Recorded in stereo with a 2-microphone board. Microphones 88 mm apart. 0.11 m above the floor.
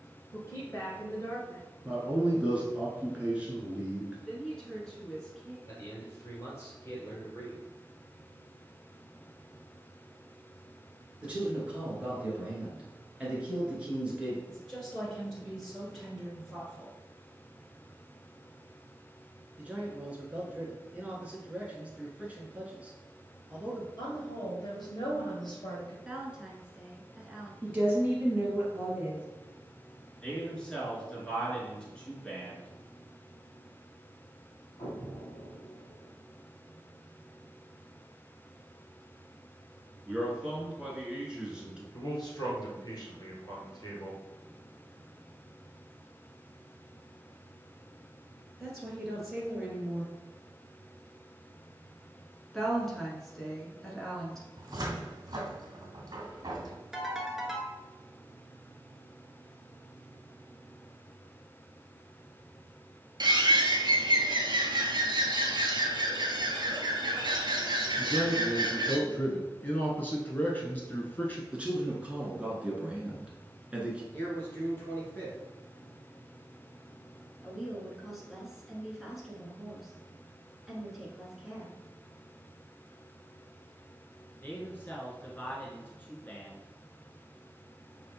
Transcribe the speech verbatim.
He'll keep back in the darknet. Not only does occupation lead... Then he turned to his key. At the end of three months, he had learned to read. The children of Kamal got the upper hand, and they killed the king's pig. It's just like him to be so tender and thoughtful. The giant whales were belt-driven in opposite directions through friction clutches. Although on the whole, there was no one on this part of Valentine's Day at Allen. He doesn't even know what love is. They themselves divided into two bands. We are thumbed by the ages and both strummed impatiently upon the table. That's why you don't sailor anymore. Valentine's Day at Allington. The giant whales were belt-driven in opposite directions through friction. The children of Kamal got the upper hand, and the year was June twenty-fifth. A wheel would cost less and be faster than a horse, and would take less care. They themselves divided into two bands.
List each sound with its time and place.
0.3 s a woman speaking: 30° left (ahead or behind), 1.9 m
1.9 s a man speaking: 15° right (ahead or behind), 1.1 m
4.3 s a woman speaking: 5° left (ahead or behind), 1.4 m
5.7 s a man speaking: 30° left (ahead or behind), 1.9 m
11.2 s a man speaking: 15° right (ahead or behind), 1.9 m
14.5 s a woman speaking: 5° left (ahead or behind), 1.9 m
19.6 s a man speaking: 15° right (ahead or behind), 1.1 m
24.0 s a woman speaking: 55° left (ahead or behind), 1.9 m
26.1 s a woman speaking: 10° right (ahead or behind), 1.1 m
27.6 s a woman speaking: 25° right (ahead or behind), 1.7 m
30.2 s a man speaking: 10° left (ahead or behind), 1.8 m
34.8 s an explosion: 55° left (ahead or behind), 1.7 m
40.1 s a man speaking: 10° right (ahead or behind), 1.5 m
41.9 s a man speaking: 45° left (ahead or behind), 1.9 m
48.6 s a woman speaking: 5° right (ahead or behind), 2.0 m
52.5 s a woman speaking: centre (ahead or behind), 1.3 m
54.6 s a cupboard door: 50° right (ahead or behind), 1.7 m
56.9 s a ringtone: 5° right (ahead or behind), 1.2 m
63.2 s a bird: 60° right (ahead or behind), 0.7 m
68.0 s a man speaking: 20° left (ahead or behind), 1.1 m
71.5 s a man speaking: 15° right (ahead or behind), 1.1 m
74.1 s a man speaking: 25° left (ahead or behind), 1.6 m
77.4 s a woman speaking: 5° right (ahead or behind), 1.4 m
84.4 s a man speaking: 25° left (ahead or behind), 1.2 m